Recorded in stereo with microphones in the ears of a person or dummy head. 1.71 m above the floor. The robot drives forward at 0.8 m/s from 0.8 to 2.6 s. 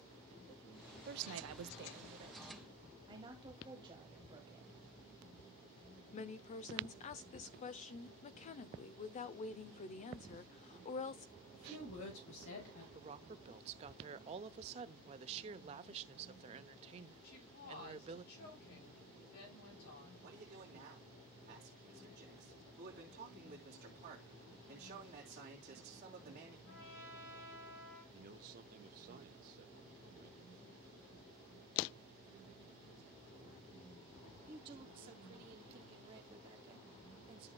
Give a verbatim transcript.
The first night I was there, I knocked over a jug and broke it. Many persons ask this question mechanically without waiting for the answer, or else few words were said, and the Rockerbilts got there all of a sudden by the sheer lavishness of their entertainment and their ability. Choking, then went on. What are you doing now? Asked Mister Jix, who had been talking with Mister Parker and showing that scientist some of the manu- He knows something of science. You do look so pretty in pink and red, Rebecca. And so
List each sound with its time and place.
1.1 s a woman speaking: 50° right (ahead or behind), 0.6 m; by 4.7 s 25° right (ahead or behind), 1.0 m
6.1 s a woman speaking: 35° left (ahead or behind), 0.7 m
11.5 s a woman speaking: 65° left (ahead or behind), 7 m
12.9 s a woman speaking: 30° right (ahead or behind), 0.8 m
17.2 s a woman speaking: 85° left, 8 m
20.2 s a man speaking: 45° right (ahead or behind), 2.5 m
26.7 s a trumpet: 85° left, 9.5 m
28.1 s a man speaking: 45° right (ahead or behind), 0.8 m
34.5 s a woman speaking: 25° right (ahead or behind), 0.6 m